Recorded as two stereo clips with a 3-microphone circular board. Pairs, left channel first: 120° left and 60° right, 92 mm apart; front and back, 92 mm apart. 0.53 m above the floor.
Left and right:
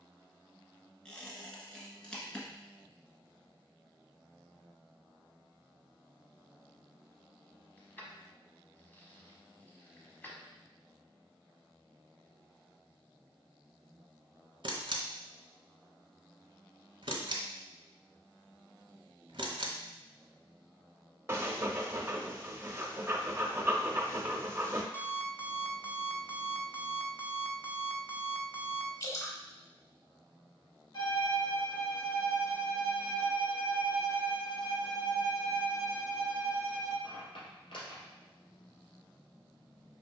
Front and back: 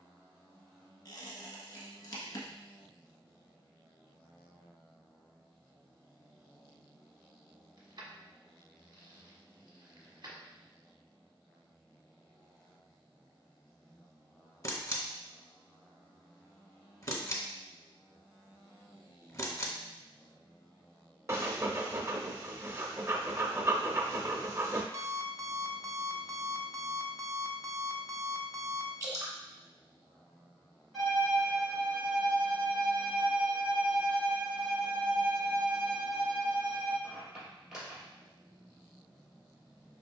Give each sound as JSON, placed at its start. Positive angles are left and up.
{"t": 1.1, "sound": "a squeak", "azimuth_deg": 40, "distance_m": 1.1}
{"t": 7.8, "sound": "keys jangling", "azimuth_deg": -175, "distance_m": 1.0}
{"t": 14.6, "sound": "a camera shutter", "azimuth_deg": -50, "distance_m": 0.8}
{"t": 21.3, "sound": "breathing", "azimuth_deg": -120, "distance_m": 0.5}
{"t": 24.9, "sound": "an alarm clock", "azimuth_deg": 170, "distance_m": 0.5}
{"t": 29.0, "sound": "dripping", "azimuth_deg": 150, "distance_m": 1.1}
{"t": 30.9, "sound": "a violin", "azimuth_deg": 90, "distance_m": 1.5}
{"t": 37.0, "sound": "a squeak", "azimuth_deg": 95, "distance_m": 2.0}